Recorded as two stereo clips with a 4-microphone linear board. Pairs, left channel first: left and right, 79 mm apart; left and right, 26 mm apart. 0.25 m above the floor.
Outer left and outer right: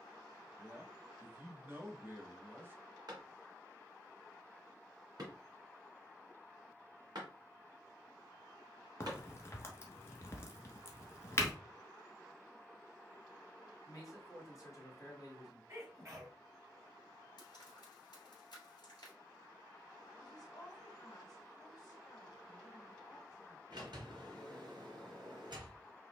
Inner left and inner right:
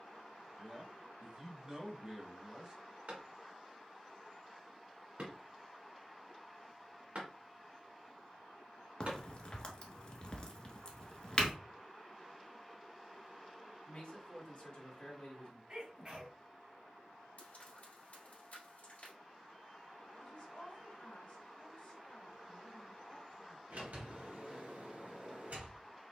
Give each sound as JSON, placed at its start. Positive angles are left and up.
{"t": 0.6, "sound": "a man speaking", "side_deg": -25, "distance_m": 1.1}
{"t": 3.1, "sound": "a clap", "side_deg": -60, "distance_m": 2.0}
{"t": 9.0, "sound": "a crack", "side_deg": 30, "distance_m": 1.0}
{"t": 13.9, "sound": "a man speaking", "side_deg": 40, "distance_m": 2.0}
{"t": 15.7, "sound": "a sneeze", "side_deg": -40, "distance_m": 2.0}
{"t": 17.4, "sound": "frying", "side_deg": 60, "distance_m": 2.0}
{"t": 20.2, "sound": "a woman speaking", "side_deg": 50, "distance_m": 2.5}
{"t": 23.7, "sound": "a sliding door", "side_deg": -70, "distance_m": 1.9}